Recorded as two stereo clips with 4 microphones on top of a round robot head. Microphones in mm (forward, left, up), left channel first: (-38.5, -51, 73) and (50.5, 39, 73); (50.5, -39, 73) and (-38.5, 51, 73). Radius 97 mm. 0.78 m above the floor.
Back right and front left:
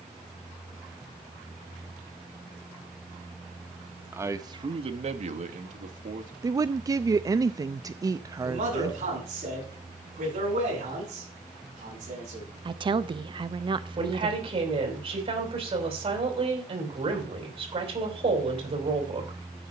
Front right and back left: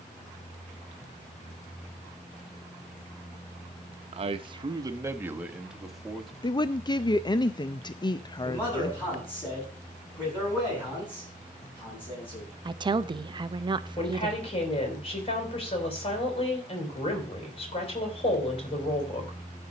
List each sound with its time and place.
4.1 s a man speaking: 115° left, 1.0 m; by 6.3 s 40° left, 1.9 m
6.4 s a woman speaking: 5° right, 0.5 m
8.4 s a man speaking: 30° left, 9 m
12.7 s a woman speaking: 90° left, 0.6 m
14.0 s a woman speaking: straight ahead, 4.5 m